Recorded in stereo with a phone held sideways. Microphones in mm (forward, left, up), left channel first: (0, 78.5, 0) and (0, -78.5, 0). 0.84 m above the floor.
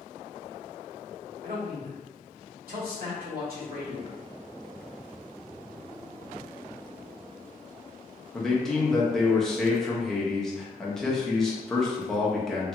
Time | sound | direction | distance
1.4 | a man speaking | 75° right (ahead or behind) | 1.6 m
8.3 | a man speaking | 5° left (ahead or behind) | 0.7 m